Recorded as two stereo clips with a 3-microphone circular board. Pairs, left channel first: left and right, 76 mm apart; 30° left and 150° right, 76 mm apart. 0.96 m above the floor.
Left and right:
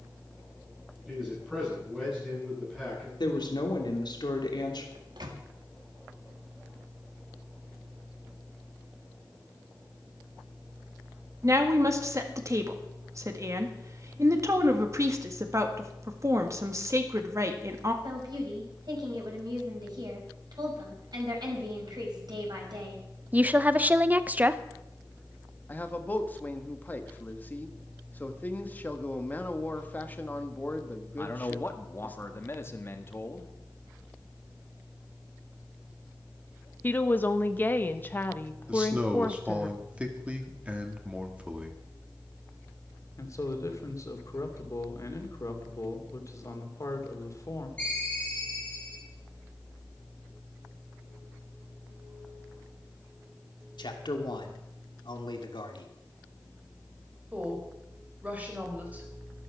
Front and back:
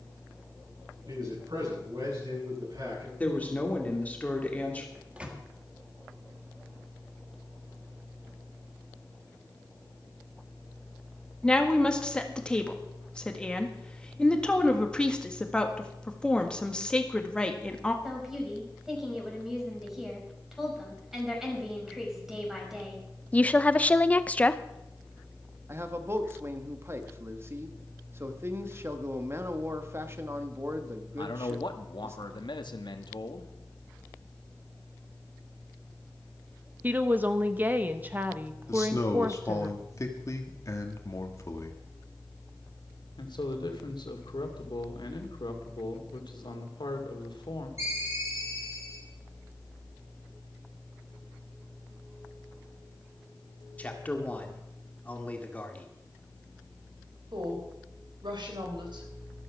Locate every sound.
1.1 s a man speaking: 175° right, 9.5 m
3.2 s a woman speaking: 100° left, 3 m
5.0 s a microwave: 75° right, 1.9 m
11.4 s a woman speaking: 45° right, 1.7 m
18.0 s a woman speaking: 65° right, 4.5 m
23.3 s a woman speaking: 30° right, 0.6 m
25.7 s a man speaking: 155° left, 1.4 m
31.2 s a man speaking: 35° left, 1.5 m
36.8 s a woman speaking: 150° left, 1.0 m
38.7 s a man speaking: 15° right, 1.7 m
43.2 s a man speaking: 45° left, 2.5 m
47.8 s a ringtone: 165° left, 8.5 m
53.8 s a man speaking: 100° left, 1.9 m
57.3 s a woman speaking: 160° right, 3.5 m